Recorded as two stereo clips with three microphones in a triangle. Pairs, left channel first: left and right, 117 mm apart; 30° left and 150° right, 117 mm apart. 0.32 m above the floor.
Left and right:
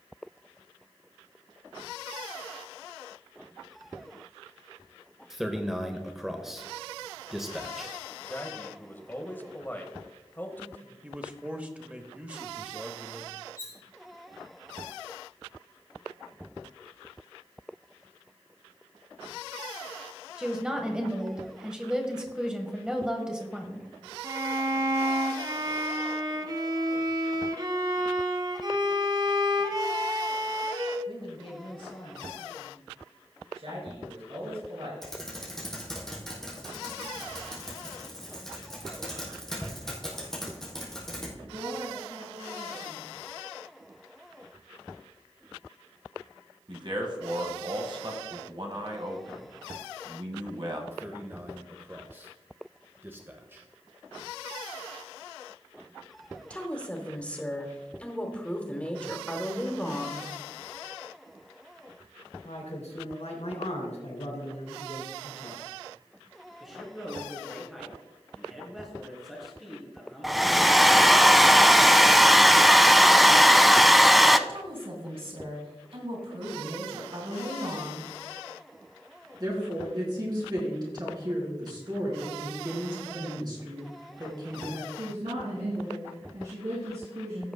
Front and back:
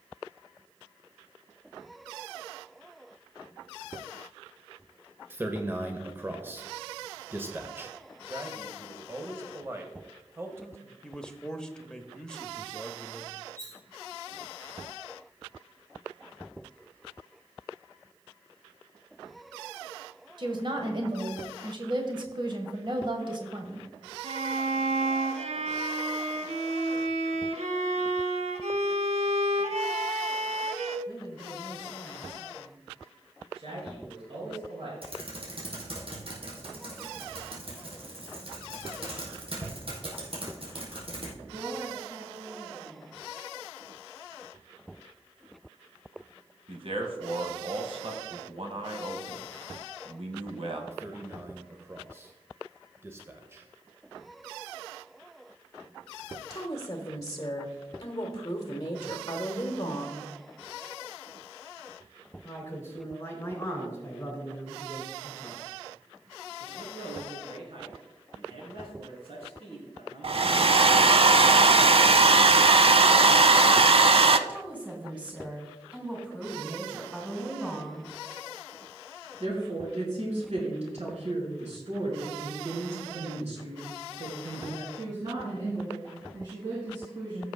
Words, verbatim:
thirty-nine across. Dispatch. Daniel, who was always polite, helped him. He was forced to make use of his argument. She was not an invalid, and she lived in seclusion from no love disappointment. Shaggy was always polite. He therefore all slept with one eye open. We knew well. thirty-nine across. Dispatch. Tell us of them, sir, and we'll prove the Major utterly wrong. I could sooner light my arms by rubbing them into the The ship rose with great height, and vessel with such speed upon. Tell us of them, sir, and we'll prove the Major utterly wrong. Therefore, it seems fitting to tell here the story of the beginnings of the ministry for the kingdom. She was not an invalid, and she lived in seclusion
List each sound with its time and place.
5.3 s a man speaking: 170° right, 0.9 m
8.3 s a man speaking: 155° left, 1.3 m
11.0 s a man speaking: 40° right, 0.9 m
13.6 s cutlery clinking: 150° left, 1.5 m
20.4 s a woman speaking: 170° right, 1.3 m
24.2 s a violin: 140° right, 1.0 m
31.1 s a man speaking: 80° left, 2.5 m
33.6 s a man speaking: 120° right, 4.5 m
35.0 s typing on a keyboard: 175° left, 3 m
41.4 s a woman speaking: 100° right, 2 m
46.7 s a man speaking: 130° right, 1.7 m
50.9 s a man speaking: 125° right, 0.9 m
56.5 s a woman speaking: 20° left, 1.0 m
62.4 s a man speaking: 95° left, 3 m
66.6 s a man speaking: 175° right, 4 m
70.2 s a hair dryer: straight behind, 0.5 m
74.5 s a woman speaking: 75° right, 3 m
79.4 s a woman speaking: 140° right, 4.5 m
84.9 s a woman speaking: 100° right, 3 m